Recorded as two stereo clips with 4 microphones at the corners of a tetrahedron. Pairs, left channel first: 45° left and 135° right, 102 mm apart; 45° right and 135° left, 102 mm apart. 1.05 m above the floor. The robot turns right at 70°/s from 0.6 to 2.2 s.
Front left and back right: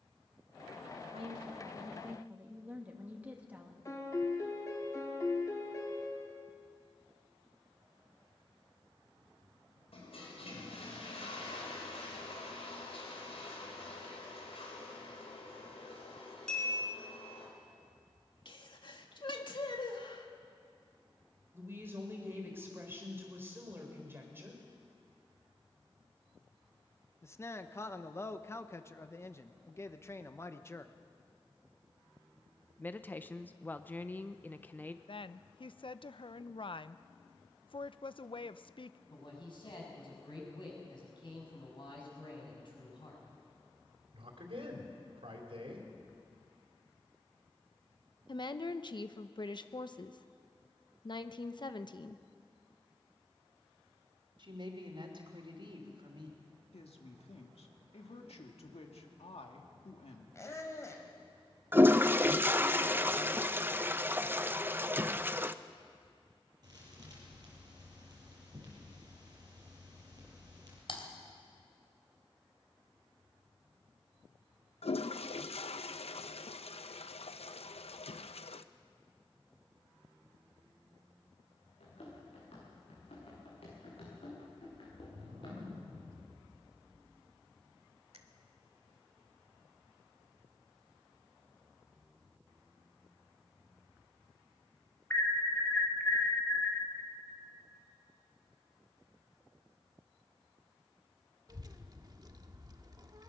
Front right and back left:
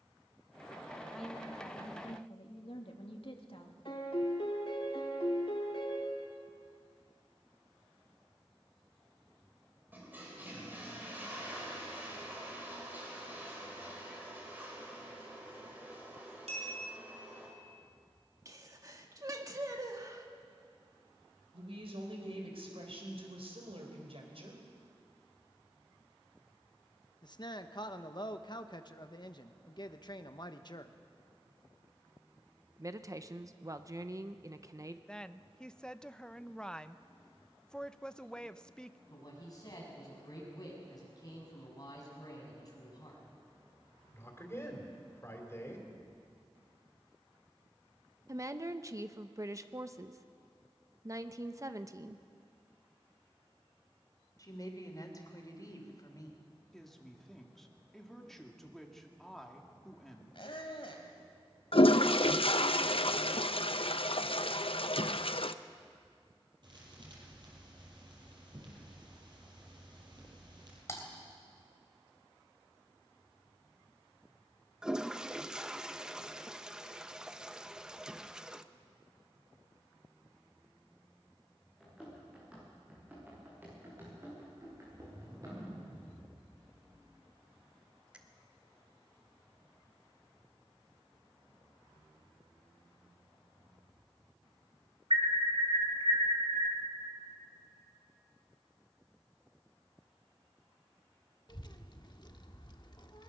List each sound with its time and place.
1.1 s a woman speaking: 135° right, 2 m; by 3.8 s 60° right, 2 m
3.9 s a piano: 10° right, 2.5 m
9.9 s a toilet flushing: 65° left, 4.5 m
16.5 s a bell: 125° left, 5.5 m
18.4 s a sneeze: 80° left, 2 m
21.5 s a woman speaking: 155° left, 4 m
27.2 s a man speaking: 15° right, 1.0 m
32.8 s a woman speaking: 105° left, 0.7 m
35.1 s a woman speaking: 35° left, 0.6 m
39.1 s a man speaking: 5° left, 6.5 m
44.1 s a man speaking: 110° right, 3.5 m
48.3 s a woman speaking: 80° left, 0.9 m
54.4 s a woman speaking: 100° right, 3 m
56.7 s a woman speaking: 40° left, 2 m
60.3 s a squeak: 15° right, 2.5 m
61.7 s a toilet flushing: 65° right, 0.5 m
66.6 s a thud: 175° left, 6.5 m
70.9 s typing on a keyboard: 15° left, 3 m
74.8 s a toilet flushing: 50° left, 0.6 m
81.8 s running footsteps: 50° left, 10 m; by 85.6 s 80° left, 9.5 m
84.6 s a whoosh: 155° right, 5.5 m
88.1 s a finger snap: 145° right, 1.7 m
95.1 s an alarm: 115° left, 3 m
101.5 s a child speaking: 85° right, 1.1 m